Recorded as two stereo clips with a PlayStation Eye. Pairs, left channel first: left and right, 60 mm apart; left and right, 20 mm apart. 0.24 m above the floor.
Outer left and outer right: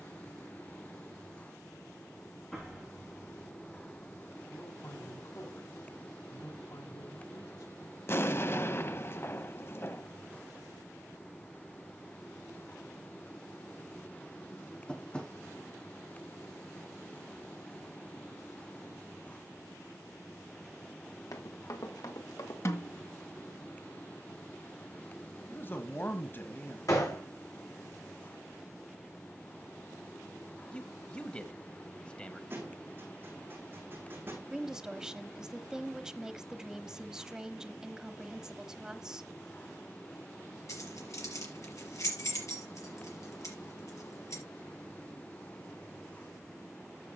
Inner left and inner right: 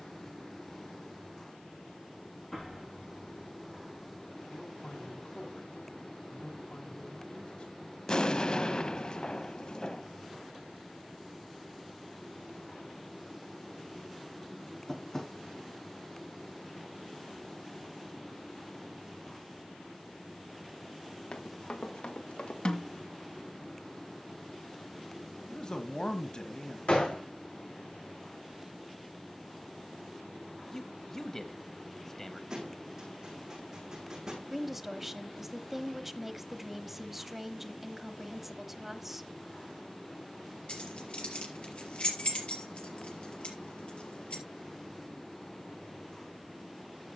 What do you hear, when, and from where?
2.5 s an explosion: 10° left (ahead or behind), 5 m
4.5 s a man speaking: 80° left, 8.5 m
8.1 s an explosion: 45° left (ahead or behind), 0.6 m
14.9 s tapping: 15° left (ahead or behind), 2.5 m
21.3 s running footsteps: 65° left (ahead or behind), 2 m; by 22.6 s 85° left, 3 m
22.6 s a snare drum: 50° left (ahead or behind), 1.7 m
25.5 s a man speaking: 35° left (ahead or behind), 1.1 m
26.9 s a gunshot: 60° left (ahead or behind), 3 m
30.7 s a man speaking: 20° left (ahead or behind), 1.2 m
32.5 s a thud: 35° right (ahead or behind), 7.5 m
34.5 s a woman speaking: 10° right (ahead or behind), 1.0 m
40.7 s keys jangling: 60° left (ahead or behind), 4.5 m